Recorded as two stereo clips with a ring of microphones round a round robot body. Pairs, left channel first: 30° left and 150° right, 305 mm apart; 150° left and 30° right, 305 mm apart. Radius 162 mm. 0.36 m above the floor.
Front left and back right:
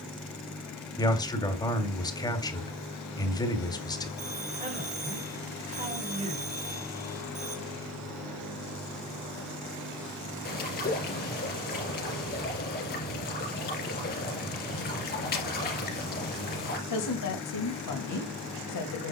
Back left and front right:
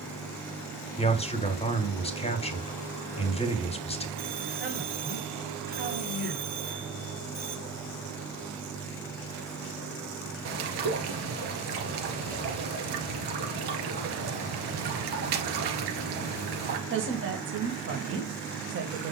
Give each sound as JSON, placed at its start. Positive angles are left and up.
{"t": 1.0, "sound": "a man speaking", "azimuth_deg": 95, "distance_m": 1.7}
{"t": 4.2, "sound": "a man speaking", "azimuth_deg": -85, "distance_m": 2.5}
{"t": 10.4, "sound": "a bird", "azimuth_deg": -30, "distance_m": 2.5}
{"t": 16.9, "sound": "a woman speaking", "azimuth_deg": 20, "distance_m": 1.9}